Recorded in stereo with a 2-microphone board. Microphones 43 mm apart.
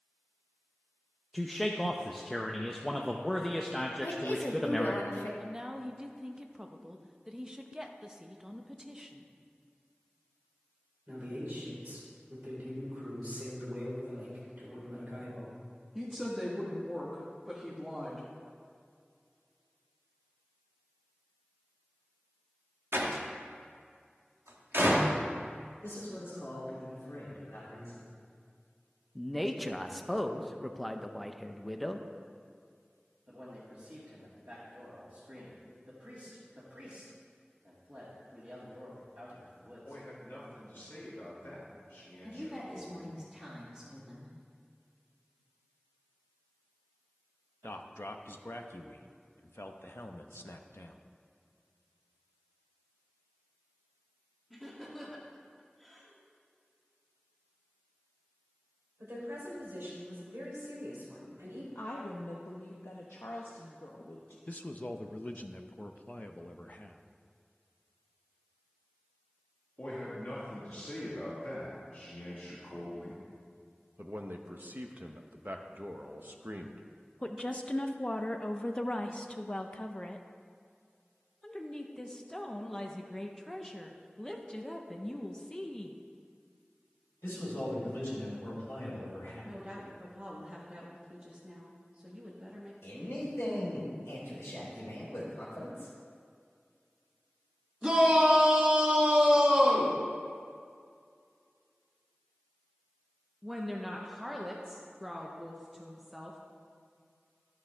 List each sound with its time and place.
1.3 s a man speaking: 5° left (ahead or behind), 0.5 m
4.0 s a woman speaking: 60° left (ahead or behind), 1.4 m
5.4 s a woman speaking: 20° right (ahead or behind), 0.8 m
11.1 s a man speaking: 45° right (ahead or behind), 4 m
15.9 s a woman speaking: 5° right (ahead or behind), 1.3 m
22.9 s a door slam: 70° right (ahead or behind), 1.0 m
25.8 s a man speaking: 75° left (ahead or behind), 3 m
29.1 s a man speaking: 5° left (ahead or behind), 0.6 m
33.3 s a man speaking: 40° right (ahead or behind), 2 m
39.9 s a man speaking: 55° left (ahead or behind), 3.5 m
42.2 s a woman speaking: 15° right (ahead or behind), 2 m
47.6 s a man speaking: 65° left (ahead or behind), 0.7 m
54.5 s laughter: 5° left (ahead or behind), 2 m
59.0 s a woman speaking: 80° right, 3 m
61.8 s a woman speaking: 70° left (ahead or behind), 0.7 m
64.5 s a man speaking: 40° left (ahead or behind), 0.6 m
69.8 s a man speaking: 35° left (ahead or behind), 1.4 m
74.0 s a man speaking: 45° right (ahead or behind), 0.6 m
77.2 s a woman speaking: 30° left (ahead or behind), 0.5 m
81.4 s a woman speaking: 20° left (ahead or behind), 0.7 m
87.2 s a man speaking: 75° left (ahead or behind), 3.5 m
89.5 s a woman speaking: 25° right (ahead or behind), 1.1 m
92.8 s a man speaking: 80° left, 3.5 m
97.8 s a shout: 25° right (ahead or behind), 1.9 m
103.4 s a woman speaking: 10° right (ahead or behind), 0.8 m